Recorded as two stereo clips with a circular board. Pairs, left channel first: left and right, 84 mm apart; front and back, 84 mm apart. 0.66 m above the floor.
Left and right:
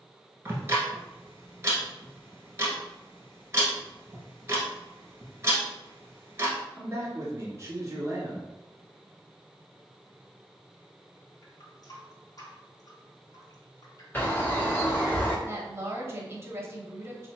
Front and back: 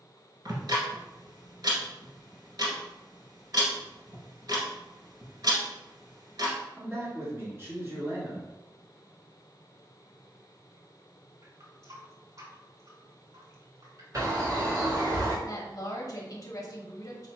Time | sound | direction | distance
0.5 | ticking | 150° right | 1.5 m
6.8 | a man speaking | 130° right | 1.7 m
11.4 | a running tap | 130° left | 2 m
14.1 | a bird | 150° left | 1.8 m
15.4 | a woman speaking | 40° right | 0.9 m